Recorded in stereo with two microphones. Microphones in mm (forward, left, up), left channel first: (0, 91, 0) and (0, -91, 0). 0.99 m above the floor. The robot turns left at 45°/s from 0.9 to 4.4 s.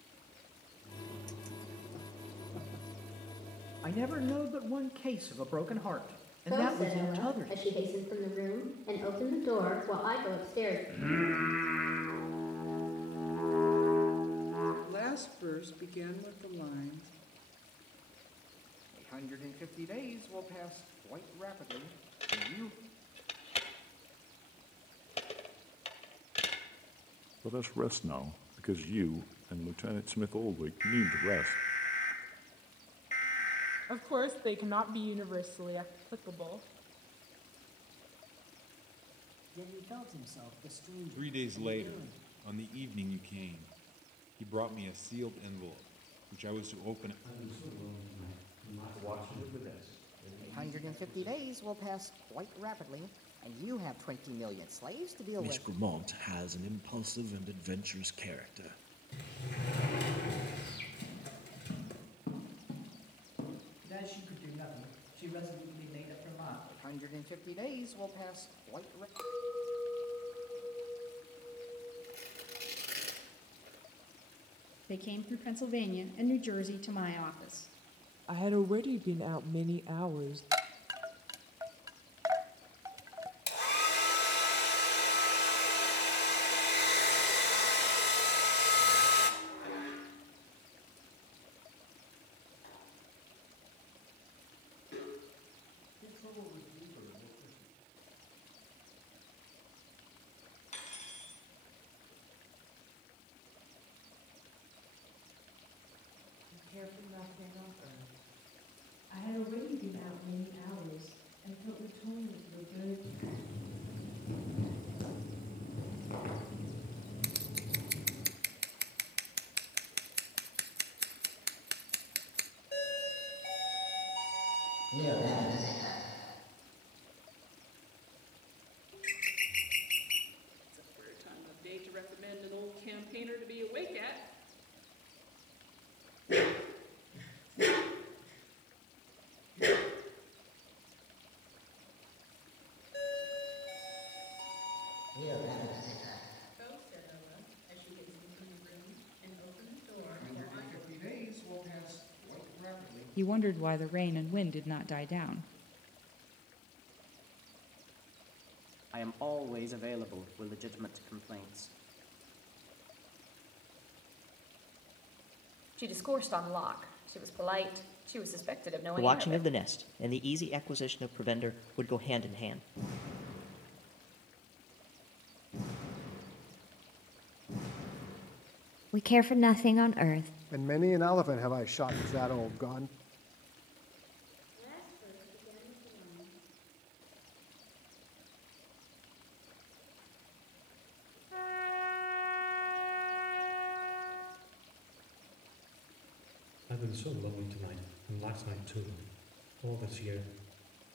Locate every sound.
3.8 s a man speaking: 15° left (ahead or behind), 1.7 m; by 7.5 s 5° right (ahead or behind), 1.7 m
6.5 s a woman speaking: 20° left (ahead or behind), 3 m
10.9 s singing: 5° left (ahead or behind), 6.5 m
14.8 s a woman speaking: 75° left (ahead or behind), 2 m
18.9 s a man speaking: 10° left (ahead or behind), 1.7 m
21.7 s a dropped coin: 35° left (ahead or behind), 1.8 m
27.4 s a man speaking: 10° right (ahead or behind), 0.6 m
30.8 s an alarm: 45° left (ahead or behind), 3 m
33.9 s a woman speaking: 25° right (ahead or behind), 1.2 m
39.5 s a man speaking: 20° right (ahead or behind), 3 m
41.2 s a man speaking: 40° right (ahead or behind), 1.0 m
47.2 s a man speaking: 30° left (ahead or behind), 9.5 m
49.0 s a man speaking: 25° right (ahead or behind), 4 m
50.4 s a man speaking: 20° right (ahead or behind), 0.9 m
55.4 s a man speaking: 55° right (ahead or behind), 0.9 m
59.1 s a sliding door: 70° left (ahead or behind), 3.5 m
61.0 s footsteps: 80° left, 5 m; by 63.6 s 65° left (ahead or behind), 5.5 m
63.8 s a man speaking: 60° left (ahead or behind), 7 m
66.7 s a man speaking: 25° left (ahead or behind), 1.9 m
69.2 s a clink: centre (ahead or behind), 1.6 m
72.0 s tearing paper: 60° right (ahead or behind), 3.5 m
74.9 s a woman speaking: 45° left (ahead or behind), 1.6 m
78.3 s a woman speaking: 30° right (ahead or behind), 0.7 m
80.5 s a chime: 20° right (ahead or behind), 0.8 m
83.5 s a hair dryer: 70° left (ahead or behind), 3 m
89.4 s dishes clattering: 80° left, 5.5 m
96.0 s a man speaking: 55° left (ahead or behind), 6 m
100.7 s cutlery clinking: 40° left (ahead or behind), 5 m
106.5 s a woman speaking: 25° right (ahead or behind), 4 m
109.1 s a woman speaking: 50° left (ahead or behind), 7.5 m
113.0 s boiling: 50° left (ahead or behind), 7.5 m
117.2 s scissors: 65° right (ahead or behind), 0.6 m
122.7 s a doorbell: 70° left (ahead or behind), 6.5 m
128.9 s a bird: 45° left (ahead or behind), 0.5 m
130.7 s a woman speaking: 70° right (ahead or behind), 3.5 m
136.3 s a dog barking: 80° left, 5 m
142.9 s a doorbell: 70° left (ahead or behind), 4.5 m
146.6 s a woman speaking: 75° left (ahead or behind), 5.5 m
150.0 s a man speaking: 85° left, 7.5 m
153.2 s a woman speaking: 50° left (ahead or behind), 0.8 m
158.9 s a man speaking: 15° right (ahead or behind), 1.5 m
165.8 s a woman speaking: 10° right (ahead or behind), 1.8 m
169.0 s a man speaking: 40° left (ahead or behind), 0.8 m
172.8 s an explosion: 45° left (ahead or behind), 10 m
178.9 s a woman speaking: 50° left (ahead or behind), 0.5 m
180.5 s a man speaking: 15° left (ahead or behind), 0.6 m
181.9 s an explosion: 75° left (ahead or behind), 4 m
184.6 s a woman speaking: 85° left, 3.5 m
191.3 s a trumpet: 60° left (ahead or behind), 2.5 m
196.7 s a man speaking: 60° right (ahead or behind), 4 m